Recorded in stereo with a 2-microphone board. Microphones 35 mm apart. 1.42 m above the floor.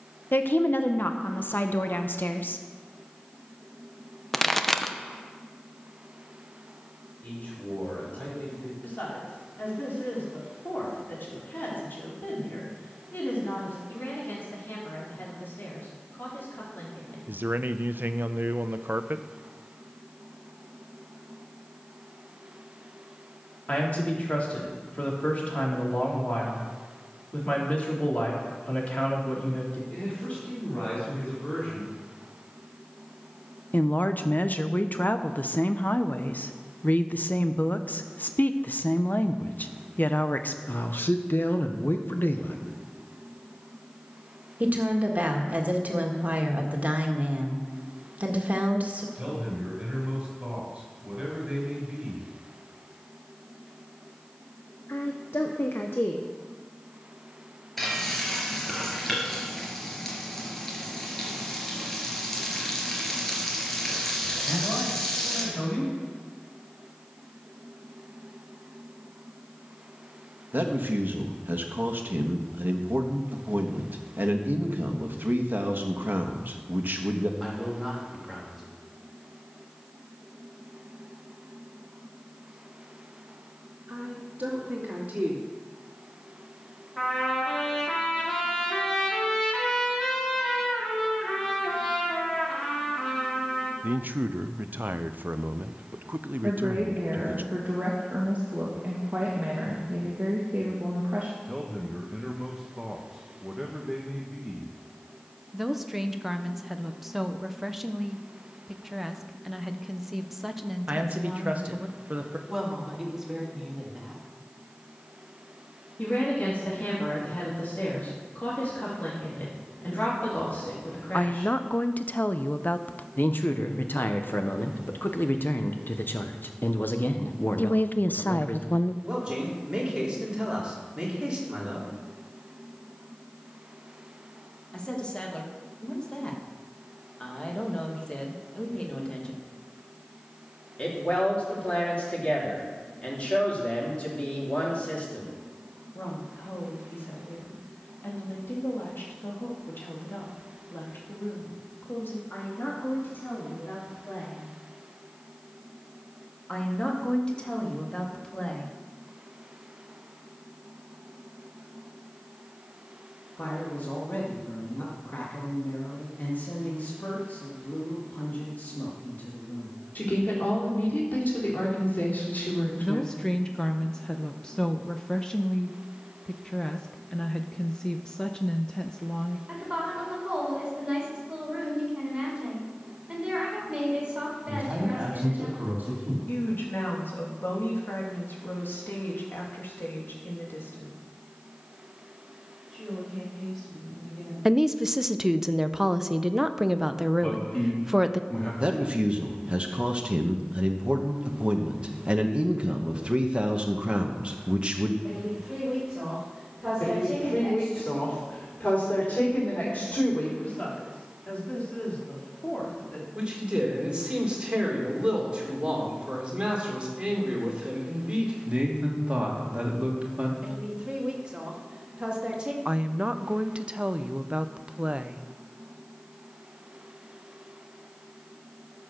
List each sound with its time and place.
0.3 s a woman speaking: 60° left (ahead or behind), 0.9 m
4.3 s a pop: 10° left (ahead or behind), 0.8 m
7.2 s a man speaking: 50° left (ahead or behind), 6 m
8.8 s a woman speaking: 60° left (ahead or behind), 4.5 m
13.9 s a woman speaking: 80° left, 4 m
17.3 s a man speaking: 65° right (ahead or behind), 0.6 m
23.7 s a man speaking: 35° left (ahead or behind), 3 m
29.9 s a man speaking: 45° left (ahead or behind), 4 m
33.7 s a woman speaking: 55° left (ahead or behind), 0.8 m
40.7 s a man speaking: 65° left (ahead or behind), 1.2 m
44.6 s a woman speaking: 50° right (ahead or behind), 1.9 m
49.1 s a man speaking: 30° right (ahead or behind), 6 m
54.9 s a woman speaking: 80° left, 0.9 m
57.8 s frying: 10° left (ahead or behind), 4 m
64.4 s a man speaking: 40° left (ahead or behind), 6.5 m
70.5 s a man speaking: 65° right (ahead or behind), 1.4 m
77.4 s a man speaking: 5° left (ahead or behind), 3 m
83.9 s a woman speaking: 45° right (ahead or behind), 2.5 m
87.0 s a trumpet: 10° left (ahead or behind), 3 m
93.8 s a man speaking: 55° right (ahead or behind), 0.7 m
96.4 s a woman speaking: 35° right (ahead or behind), 2.5 m
101.5 s a man speaking: 5° right (ahead or behind), 1.2 m
105.5 s a woman speaking: 5° right (ahead or behind), 1.0 m
110.9 s a man speaking: 40° right (ahead or behind), 1.3 m
112.5 s a woman speaking: 20° right (ahead or behind), 2.5 m
116.0 s a woman speaking: 50° left (ahead or behind), 3 m
121.1 s a woman speaking: 45° left (ahead or behind), 0.6 m
123.2 s a man speaking: 65° left (ahead or behind), 1.1 m
127.6 s a woman speaking: 60° left (ahead or behind), 0.5 m
129.1 s a man speaking: 20° right (ahead or behind), 4 m
134.7 s a woman speaking: 30° left (ahead or behind), 2 m
140.8 s a man speaking: 30° left (ahead or behind), 3.5 m
145.9 s a woman speaking: 90° left, 2.5 m
152.3 s a woman speaking: 65° left (ahead or behind), 3 m
156.5 s a woman speaking: 30° left (ahead or behind), 2 m
163.4 s a man speaking: 55° left (ahead or behind), 2 m
169.9 s a woman speaking: 55° left (ahead or behind), 3.5 m
172.8 s a woman speaking: 15° left (ahead or behind), 0.6 m
179.5 s a woman speaking: 20° right (ahead or behind), 6 m
184.5 s a man speaking: 55° right (ahead or behind), 3 m
186.3 s a woman speaking: 80° left, 3 m
192.7 s a woman speaking: 5° left (ahead or behind), 6.5 m
194.4 s a woman speaking: 10° right (ahead or behind), 0.6 m
197.2 s a man speaking: 35° left (ahead or behind), 3.5 m
198.6 s a man speaking: 35° right (ahead or behind), 1.1 m
205.0 s a woman speaking: 10° right (ahead or behind), 5.5 m
206.8 s a woman speaking: 45° left (ahead or behind), 4.5 m
210.4 s a woman speaking: 45° left (ahead or behind), 3.5 m
213.2 s a man speaking: 25° right (ahead or behind), 3.5 m
218.4 s a man speaking: 35° right (ahead or behind), 2.5 m
220.4 s a woman speaking: 25° right (ahead or behind), 2.5 m
222.7 s a woman speaking: 25° right (ahead or behind), 0.7 m